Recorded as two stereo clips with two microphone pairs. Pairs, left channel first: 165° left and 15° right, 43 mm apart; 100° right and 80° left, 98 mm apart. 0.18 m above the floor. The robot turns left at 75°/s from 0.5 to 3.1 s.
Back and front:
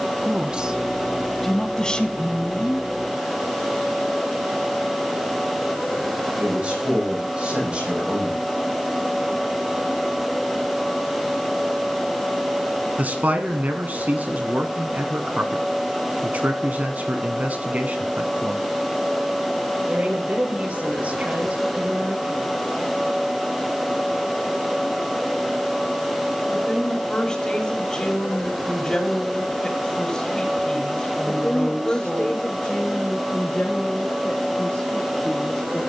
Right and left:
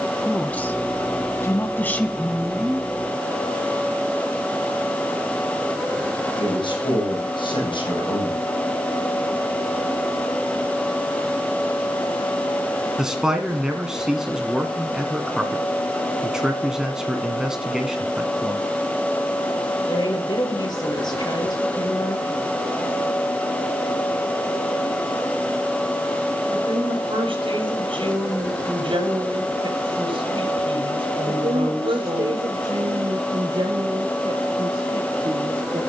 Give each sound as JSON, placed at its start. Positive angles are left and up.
{"t": 0.2, "sound": "a woman speaking", "azimuth_deg": -45, "distance_m": 1.1}
{"t": 6.4, "sound": "a man speaking", "azimuth_deg": -75, "distance_m": 9.0}
{"t": 13.0, "sound": "a man speaking", "azimuth_deg": 0, "distance_m": 1.5}
{"t": 19.9, "sound": "a woman speaking", "azimuth_deg": -65, "distance_m": 3.5}
{"t": 26.5, "sound": "a woman speaking", "azimuth_deg": 100, "distance_m": 6.0}
{"t": 31.3, "sound": "a woman speaking", "azimuth_deg": 110, "distance_m": 4.0}